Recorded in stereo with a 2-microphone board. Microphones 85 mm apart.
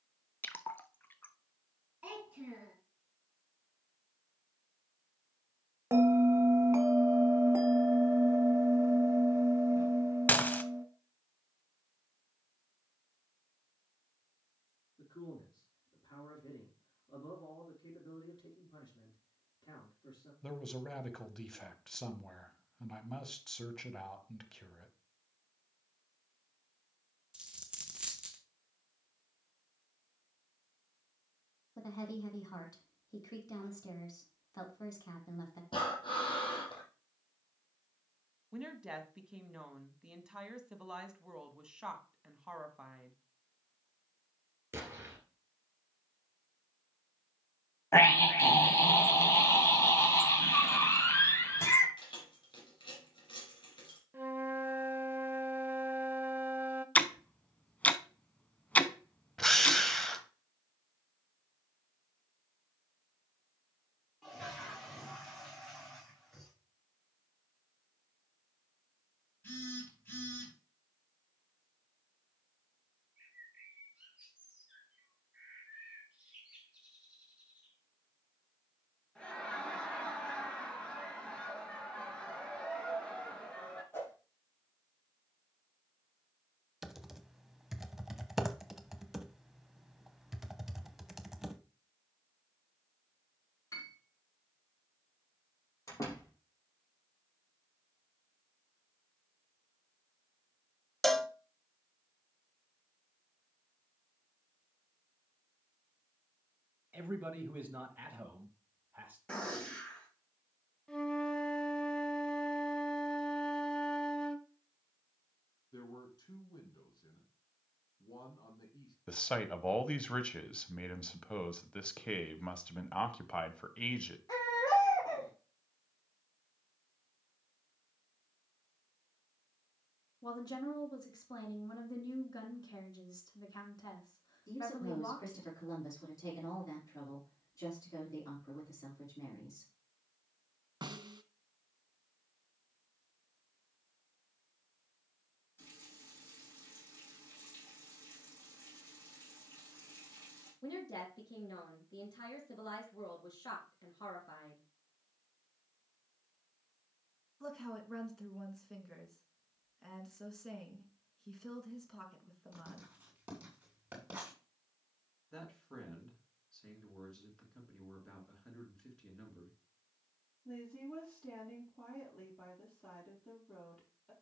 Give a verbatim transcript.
The coolness, the power of hitting, above all, the capability of taking punishment, count for some. There was a radical defect somewhere, and I must search it out and cure it. With a heavy, heavy heart, he creaked down the stairs, felt for his cap, and left that. When her death became known, the entire civilized world was shocked and horrified. Everybody who is not at home has to. There were two windows in it, one on the east. The sight of all these riches made him suppose that this cave must have been occupied for ages. While the general was explaining one of the new gun carriages to the Countess, do you Beverly suppose walked... Christopher Columbus would have taken all that trouble just to go to the opera with the Selfridge Marys? When her death became known, the entire civilized world was shocked and horrified. Look how it runs through one's fingers. And so saying, he filled his pocket with the mud. That friend, saying the words as if the company were about a hundred and fifty in number. Lizzie was standing quietly by the side of the road.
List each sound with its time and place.
0.4 s a splash: 25° left (ahead or behind), 0.7 m
2.0 s a child speaking: 15° right (ahead or behind), 5 m
5.9 s a bell: 35° right (ahead or behind), 1.0 m
10.3 s dishes clattering: 20° left (ahead or behind), 0.7 m
15.0 s a man speaking: 65° left (ahead or behind), 4.5 m
20.4 s a man speaking: 5° left (ahead or behind), 1.2 m
27.3 s a dropped coin: 10° right (ahead or behind), 1.1 m
31.8 s a woman speaking: 45° left (ahead or behind), 2.5 m
35.7 s breathing: 85° left, 2.5 m
38.5 s a woman speaking: 10° right (ahead or behind), 1.3 m
44.7 s an explosion: 30° right (ahead or behind), 1.9 m
47.9 s a scream: 35° left (ahead or behind), 1.7 m
52.0 s keys jangling: 70° left (ahead or behind), 2.5 m
54.1 s a flute: 25° right (ahead or behind), 0.6 m
57.0 s ticking: 15° left (ahead or behind), 0.7 m
59.4 s a drill: 5° left (ahead or behind), 1.0 m
64.2 s a toilet flushing: 5° left (ahead or behind), 4 m
69.4 s a phone buzzing: 25° left (ahead or behind), 7.5 m
73.2 s a bird: 15° right (ahead or behind), 5.5 m
79.2 s laughter: 15° left (ahead or behind), 3.5 m
83.9 s a whoosh: 25° left (ahead or behind), 6.5 m
86.8 s typing on a keyboard: 5° right (ahead or behind), 0.9 m
93.7 s a piano: 40° left (ahead or behind), 3.5 m
95.9 s a door slam: 40° left (ahead or behind), 5 m
101.0 s a cowbell: 5° left (ahead or behind), 0.6 m
106.9 s a man speaking: 25° right (ahead or behind), 1.0 m
109.3 s a gunshot: 15° left (ahead or behind), 6 m
110.9 s a flute: 10° left (ahead or behind), 0.9 m
115.7 s a man speaking: 60° left (ahead or behind), 2.5 m
119.1 s a man speaking: 10° left (ahead or behind), 0.9 m
124.3 s a baby crying: 55° left (ahead or behind), 5 m
130.2 s a woman speaking: 55° left (ahead or behind), 3 m
134.5 s a woman speaking: 45° left (ahead or behind), 5 m
140.8 s a snare drum: 60° right (ahead or behind), 0.6 m
145.6 s a running tap: 25° left (ahead or behind), 6.5 m
150.6 s a woman speaking: 55° left (ahead or behind), 4 m
157.4 s a woman speaking: 5° left (ahead or behind), 3 m
162.5 s writing: 20° right (ahead or behind), 2.5 m
165.3 s a man speaking: 10° left (ahead or behind), 3.5 m
170.4 s a woman speaking: 15° left (ahead or behind), 6.5 m